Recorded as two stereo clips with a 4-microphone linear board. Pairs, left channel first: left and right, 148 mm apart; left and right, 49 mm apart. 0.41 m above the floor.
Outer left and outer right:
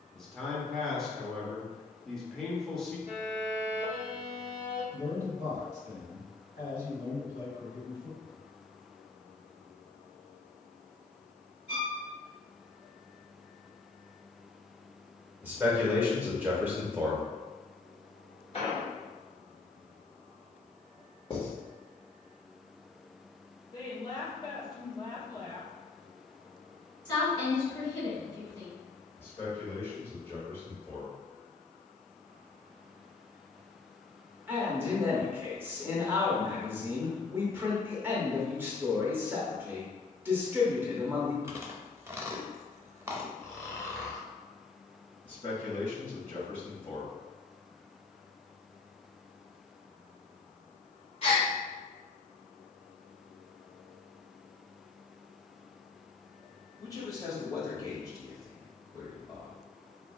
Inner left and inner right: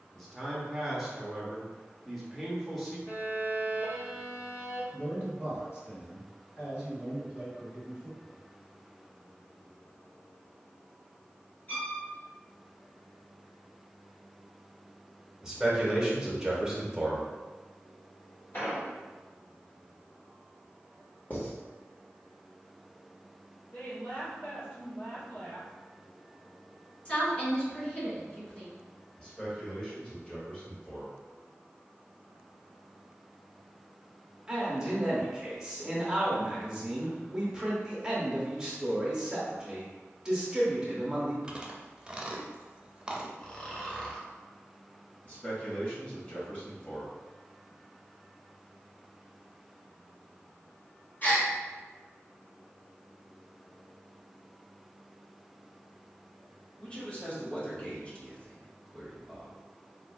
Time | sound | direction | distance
0.1 | a man speaking | 5° left (ahead or behind) | 0.8 m
3.1 | a violin | 65° left (ahead or behind) | 1.2 m
4.9 | a man speaking | 55° left (ahead or behind) | 1.9 m
11.7 | a violin | 40° left (ahead or behind) | 1.8 m
15.4 | a man speaking | 10° right (ahead or behind) | 0.9 m
18.5 | an explosion | 45° left (ahead or behind) | 1.2 m
21.3 | writing | 35° left (ahead or behind) | 1.1 m
23.7 | a woman speaking | 30° left (ahead or behind) | 1.4 m
27.1 | a woman speaking | 25° left (ahead or behind) | 2.0 m
29.2 | a man speaking | 15° left (ahead or behind) | 1.5 m
34.5 | a man speaking | 15° right (ahead or behind) | 0.9 m
41.4 | chewing | 20° right (ahead or behind) | 0.5 m
43.4 | snoring | 20° left (ahead or behind) | 0.7 m
45.2 | a man speaking | 40° left (ahead or behind) | 1.9 m
51.2 | a gasp | 45° left (ahead or behind) | 1.1 m
56.8 | a man speaking | 25° left (ahead or behind) | 1.2 m